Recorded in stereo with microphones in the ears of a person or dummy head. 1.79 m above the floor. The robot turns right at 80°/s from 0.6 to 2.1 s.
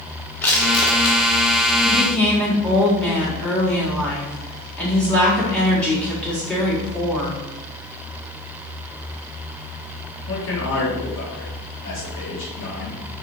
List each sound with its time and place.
0.4 s crushing: 5° left (ahead or behind), 1.5 m; by 1.2 s 50° left (ahead or behind), 1.5 m
1.8 s a woman speaking: 15° right (ahead or behind), 3 m; by 7.4 s 5° left (ahead or behind), 3 m
10.3 s a man speaking: 70° left (ahead or behind), 3 m